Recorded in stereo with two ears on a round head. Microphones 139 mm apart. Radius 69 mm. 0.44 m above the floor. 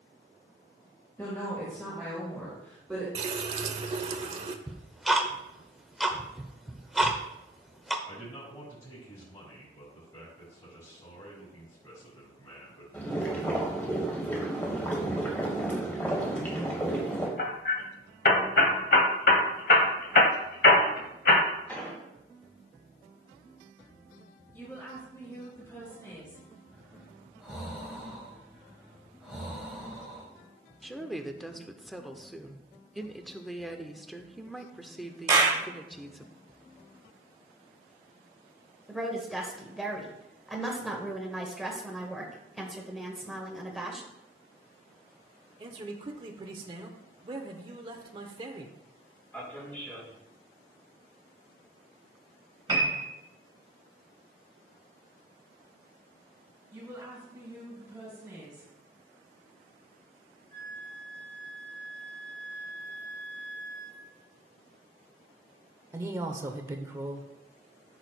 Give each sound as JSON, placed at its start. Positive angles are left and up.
{"t": 1.2, "sound": "a woman speaking", "side_deg": 15, "distance_m": 3.5}
{"t": 3.1, "sound": "a running tap", "side_deg": -40, "distance_m": 1.0}
{"t": 4.7, "sound": "ticking", "side_deg": 0, "distance_m": 1.0}
{"t": 8.1, "sound": "a man speaking", "side_deg": 20, "distance_m": 5.0}
{"t": 12.9, "sound": "boiling", "side_deg": 10, "distance_m": 2.5}
{"t": 17.4, "sound": "hammering", "side_deg": 65, "distance_m": 2.0}
{"t": 21.7, "sound": "an explosion", "side_deg": 10, "distance_m": 3.0}
{"t": 24.5, "sound": "a woman speaking", "side_deg": 15, "distance_m": 4.5}
{"t": 26.7, "sound": "breathing", "side_deg": -5, "distance_m": 4.5}
{"t": 30.8, "sound": "a woman speaking", "side_deg": 0, "distance_m": 0.8}
{"t": 35.3, "sound": "a clap", "side_deg": -20, "distance_m": 1.4}
{"t": 38.9, "sound": "a woman speaking", "side_deg": -5, "distance_m": 1.7}
{"t": 45.6, "sound": "a man speaking", "side_deg": -30, "distance_m": 1.0}
{"t": 49.3, "sound": "a man speaking", "side_deg": 10, "distance_m": 4.0}
{"t": 52.7, "sound": "a piano", "side_deg": -30, "distance_m": 1.9}
{"t": 56.7, "sound": "a woman speaking", "side_deg": -15, "distance_m": 3.0}
{"t": 60.5, "sound": "a flute", "side_deg": 10, "distance_m": 0.8}
{"t": 65.9, "sound": "a woman speaking", "side_deg": -20, "distance_m": 1.0}